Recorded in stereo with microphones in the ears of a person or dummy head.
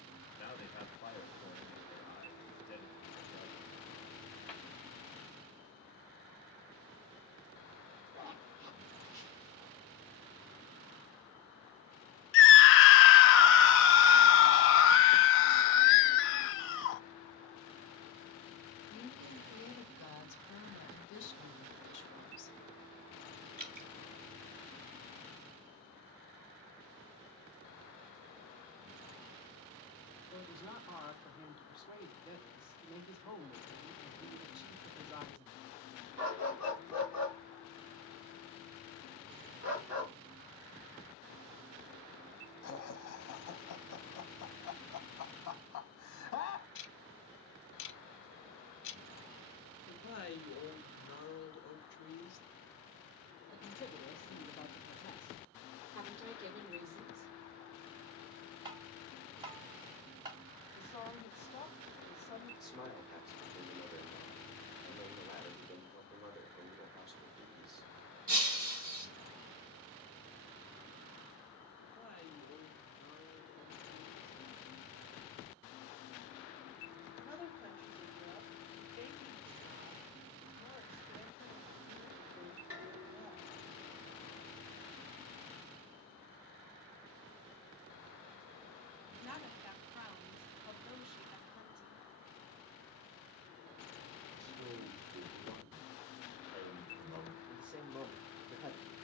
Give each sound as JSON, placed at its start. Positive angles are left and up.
{"t": 0.4, "sound": "a man speaking", "side_deg": 35, "distance_m": 0.9}
{"t": 4.5, "sound": "a cupboard door", "side_deg": 5, "distance_m": 2.0}
{"t": 8.1, "sound": "a zipper", "side_deg": -20, "distance_m": 1.7}
{"t": 12.3, "sound": "a scream", "side_deg": 60, "distance_m": 0.6}
{"t": 18.9, "sound": "a woman speaking", "side_deg": 60, "distance_m": 1.6}
{"t": 23.6, "sound": "dripping", "side_deg": -45, "distance_m": 0.5}
{"t": 30.3, "sound": "a man speaking", "side_deg": 20, "distance_m": 1.7}
{"t": 36.2, "sound": "a dog barking", "side_deg": -15, "distance_m": 3.0}
{"t": 42.6, "sound": "laughter", "side_deg": 75, "distance_m": 0.8}
{"t": 46.8, "sound": "ticking", "side_deg": 55, "distance_m": 0.7}
{"t": 49.9, "sound": "a woman speaking", "side_deg": 55, "distance_m": 1.2}
{"t": 53.5, "sound": "a man speaking", "side_deg": 30, "distance_m": 1.0}
{"t": 55.9, "sound": "a woman speaking", "side_deg": -15, "distance_m": 3.5}
{"t": 58.6, "sound": "tapping", "side_deg": -20, "distance_m": 0.6}
{"t": 60.8, "sound": "a woman speaking", "side_deg": 30, "distance_m": 0.7}
{"t": 62.6, "sound": "a man speaking", "side_deg": -5, "distance_m": 3.0}
{"t": 68.3, "sound": "breaking glass", "side_deg": -20, "distance_m": 1.9}
{"t": 71.8, "sound": "a woman speaking", "side_deg": 5, "distance_m": 1.6}
{"t": 77.2, "sound": "a woman speaking", "side_deg": -15, "distance_m": 2.5}
{"t": 82.7, "sound": "dishes clattering", "side_deg": -10, "distance_m": 2.5}
{"t": 89.2, "sound": "a woman speaking", "side_deg": -5, "distance_m": 1.5}
{"t": 94.3, "sound": "a man speaking", "side_deg": 5, "distance_m": 2.0}
{"t": 97.5, "sound": "a man speaking", "side_deg": -5, "distance_m": 0.5}